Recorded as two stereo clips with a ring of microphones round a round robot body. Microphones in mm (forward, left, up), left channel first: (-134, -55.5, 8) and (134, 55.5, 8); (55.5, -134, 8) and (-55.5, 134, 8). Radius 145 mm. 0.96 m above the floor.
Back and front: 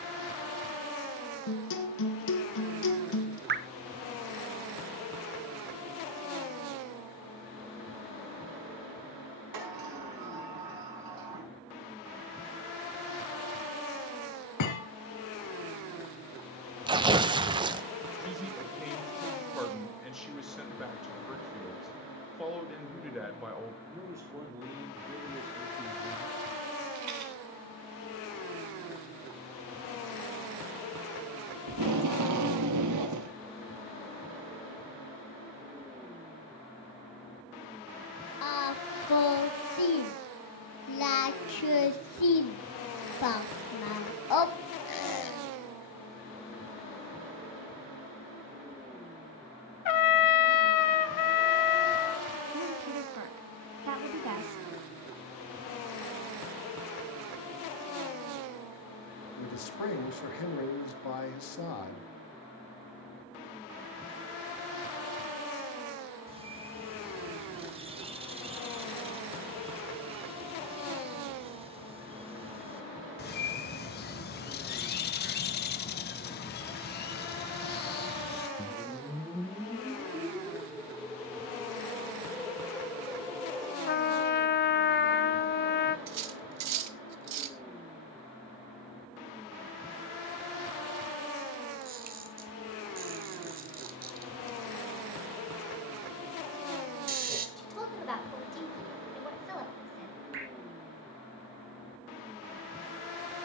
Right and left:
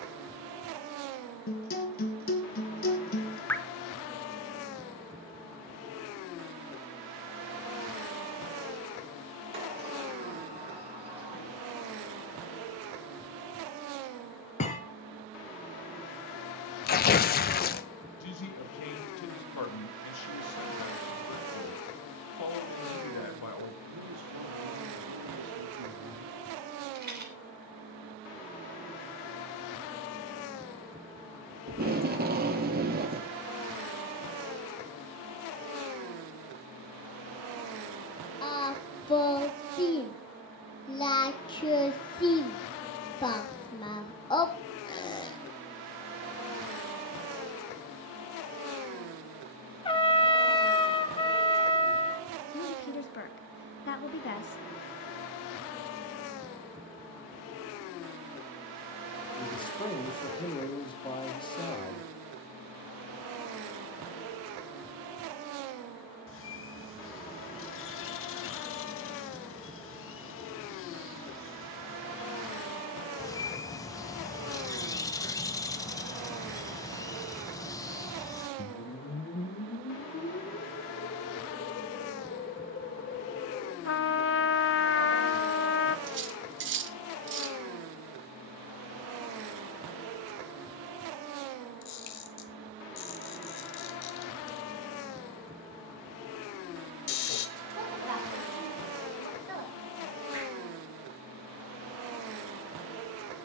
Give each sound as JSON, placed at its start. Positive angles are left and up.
{"t": 1.5, "sound": "a guitar", "azimuth_deg": -125, "distance_m": 3.0}
{"t": 3.5, "sound": "dripping", "azimuth_deg": 10, "distance_m": 1.0}
{"t": 9.5, "sound": "a sliding door", "azimuth_deg": 40, "distance_m": 5.5}
{"t": 14.6, "sound": "a thud", "azimuth_deg": -135, "distance_m": 2.5}
{"t": 16.9, "sound": "tearing paper", "azimuth_deg": -40, "distance_m": 0.6}
{"t": 18.2, "sound": "a man speaking", "azimuth_deg": -65, "distance_m": 1.8}
{"t": 23.9, "sound": "a man speaking", "azimuth_deg": 105, "distance_m": 2.5}
{"t": 26.9, "sound": "a rattle", "azimuth_deg": 55, "distance_m": 3.0}
{"t": 31.7, "sound": "tape being pulled", "azimuth_deg": 50, "distance_m": 1.6}
{"t": 38.4, "sound": "singing", "azimuth_deg": -140, "distance_m": 1.4}
{"t": 44.9, "sound": "a squeak", "azimuth_deg": -140, "distance_m": 1.2}
{"t": 49.9, "sound": "a trumpet", "azimuth_deg": -140, "distance_m": 1.2}
{"t": 52.5, "sound": "a woman speaking", "azimuth_deg": -15, "distance_m": 1.6}
{"t": 59.4, "sound": "a man speaking", "azimuth_deg": -140, "distance_m": 1.8}
{"t": 66.3, "sound": "a bird", "azimuth_deg": -45, "distance_m": 1.1}
{"t": 73.2, "sound": "a bird", "azimuth_deg": -140, "distance_m": 0.9}
{"t": 78.6, "sound": "a whoosh", "azimuth_deg": -70, "distance_m": 0.9}
{"t": 83.8, "sound": "a trumpet", "azimuth_deg": -105, "distance_m": 0.7}
{"t": 86.1, "sound": "cutlery clinking", "azimuth_deg": 60, "distance_m": 1.1}
{"t": 91.8, "sound": "a camera shutter", "azimuth_deg": -40, "distance_m": 1.5}
{"t": 97.6, "sound": "a woman speaking", "azimuth_deg": 115, "distance_m": 3.5}
{"t": 100.3, "sound": "dripping", "azimuth_deg": 35, "distance_m": 5.0}